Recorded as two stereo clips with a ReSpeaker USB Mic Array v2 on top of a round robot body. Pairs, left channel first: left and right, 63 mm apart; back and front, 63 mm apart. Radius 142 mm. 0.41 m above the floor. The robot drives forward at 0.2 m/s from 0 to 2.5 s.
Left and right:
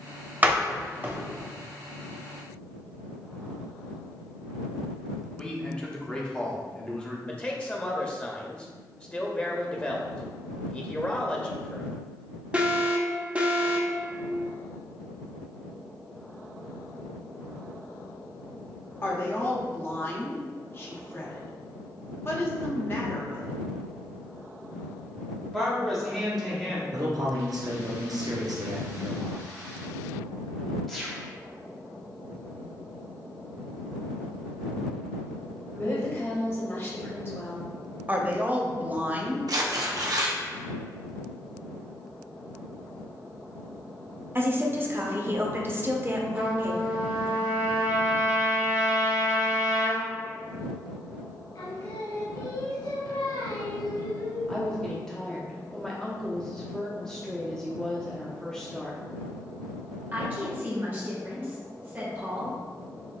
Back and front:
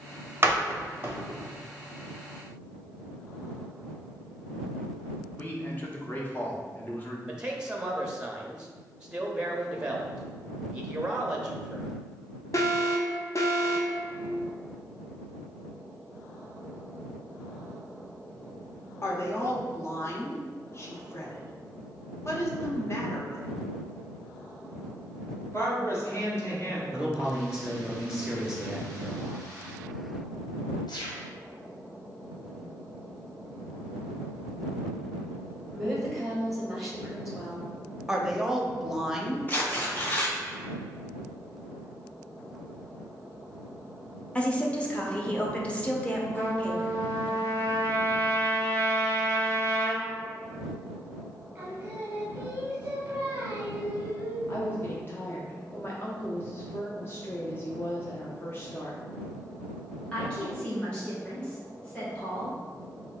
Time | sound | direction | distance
0.4 | a door slam | 35° right | 1.2 m
5.4 | a man speaking | 150° left | 1.2 m
7.3 | a man speaking | 55° left | 0.8 m
12.5 | an alarm | 160° right | 1.0 m
19.0 | a woman speaking | 140° left | 1.3 m
25.5 | a woman speaking | 175° left | 1.7 m
26.9 | a man speaking | 85° right | 1.7 m
30.9 | a gunshot | 175° left | 1.1 m
35.7 | a woman speaking | 85° left | 1.6 m
38.1 | a woman speaking | 75° right | 0.9 m
39.5 | tearing paper | 120° right | 0.8 m
44.4 | a woman speaking | 120° right | 1.1 m
46.4 | a trumpet | 150° right | 1.5 m
51.5 | singing | 65° left | 1.2 m
54.5 | a woman speaking | 165° left | 0.9 m
60.1 | a woman speaking | 120° right | 1.5 m